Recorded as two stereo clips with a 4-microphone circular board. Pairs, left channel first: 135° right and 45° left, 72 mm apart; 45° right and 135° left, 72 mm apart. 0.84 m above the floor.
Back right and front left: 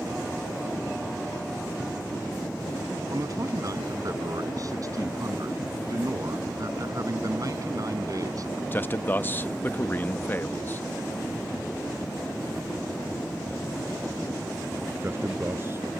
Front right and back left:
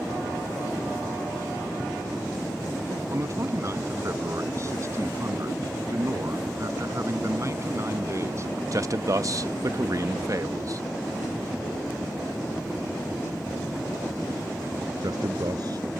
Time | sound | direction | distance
3.1 | a man speaking | 85° left | ?
8.7 | a man speaking | 165° left | ?
15.0 | a man speaking | 105° left | ?